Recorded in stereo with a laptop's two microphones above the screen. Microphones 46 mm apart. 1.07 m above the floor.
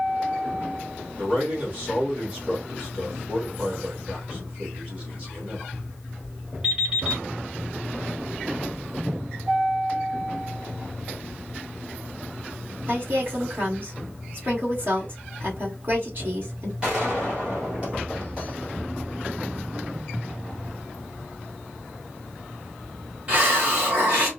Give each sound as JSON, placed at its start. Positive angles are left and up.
{"t": 1.2, "sound": "a man speaking", "side_deg": -30, "distance_m": 1.9}
{"t": 6.6, "sound": "an alarm clock", "side_deg": -20, "distance_m": 2.5}
{"t": 12.9, "sound": "a woman speaking", "side_deg": -50, "distance_m": 1.7}
{"t": 16.8, "sound": "a gunshot", "side_deg": -25, "distance_m": 1.7}
{"t": 23.3, "sound": "a hiss", "side_deg": -35, "distance_m": 1.6}